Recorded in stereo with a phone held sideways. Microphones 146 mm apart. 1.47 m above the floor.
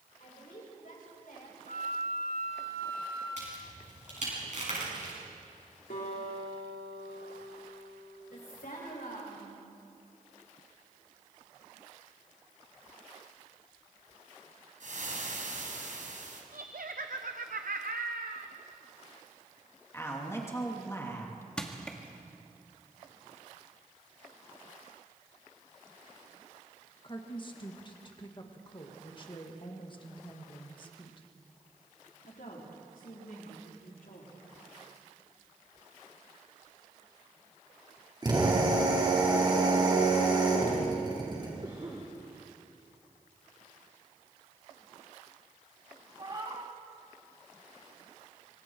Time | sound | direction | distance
0.2 | a woman speaking | 70° left (ahead or behind) | 8 m
1.7 | a flute | 65° left (ahead or behind) | 3.5 m
3.4 | a crack | 55° right (ahead or behind) | 7.5 m
5.9 | a guitar | 75° left (ahead or behind) | 4.5 m
8.3 | a woman speaking | 85° left | 7 m
14.8 | frying | 60° right (ahead or behind) | 3 m
16.5 | laughter | 75° right (ahead or behind) | 0.9 m
19.9 | a man speaking | 15° left (ahead or behind) | 2.5 m
21.6 | crushing | 5° left (ahead or behind) | 1.9 m
27.0 | a woman speaking | 35° left (ahead or behind) | 2 m
32.3 | a woman speaking | 70° left (ahead or behind) | 4.5 m
38.2 | a drill | 30° right (ahead or behind) | 4.5 m
41.6 | a cough | 30° right (ahead or behind) | 2 m
46.2 | a cat meowing | 30° right (ahead or behind) | 2 m